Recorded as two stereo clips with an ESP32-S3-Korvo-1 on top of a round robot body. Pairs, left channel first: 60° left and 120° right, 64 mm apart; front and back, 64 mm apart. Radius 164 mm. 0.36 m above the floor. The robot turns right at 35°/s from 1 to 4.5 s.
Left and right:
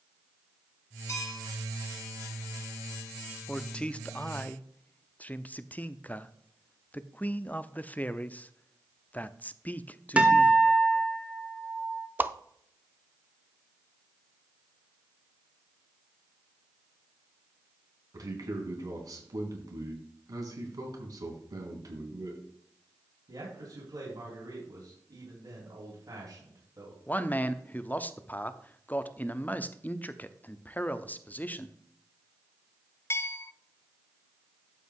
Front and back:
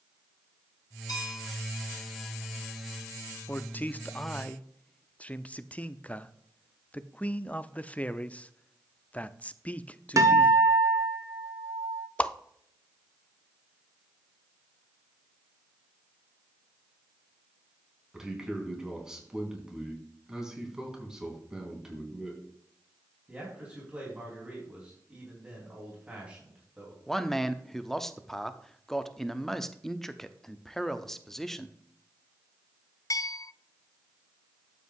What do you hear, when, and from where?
1.1 s a bell: 15° left, 6.5 m; by 1.5 s 30° left, 6.5 m
3.5 s a man speaking: straight ahead, 0.8 m; by 10.6 s 35° left, 0.8 m
10.2 s a guitar: 175° left, 1.6 m
12.2 s a whoosh: 70° right, 0.8 m
18.1 s a man speaking: 100° right, 4 m
23.3 s a man speaking: 110° right, 4 m
27.1 s a man speaking: 75° left, 1.1 m
33.1 s a bell: 15° left, 0.7 m